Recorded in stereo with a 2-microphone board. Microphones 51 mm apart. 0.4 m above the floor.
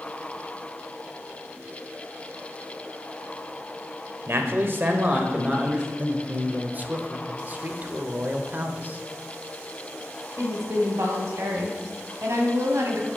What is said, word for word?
Naturally, San Lan could not understand being going swiftly up the street to a royal palace. It has been involuntary, and I will not agree.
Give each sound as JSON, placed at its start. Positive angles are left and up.
{"t": 4.3, "sound": "a man speaking", "side_deg": -50, "distance_m": 1.2}
{"t": 6.0, "sound": "a man speaking", "side_deg": -35, "distance_m": 1.1}
{"t": 10.4, "sound": "a woman speaking", "side_deg": -65, "distance_m": 2.0}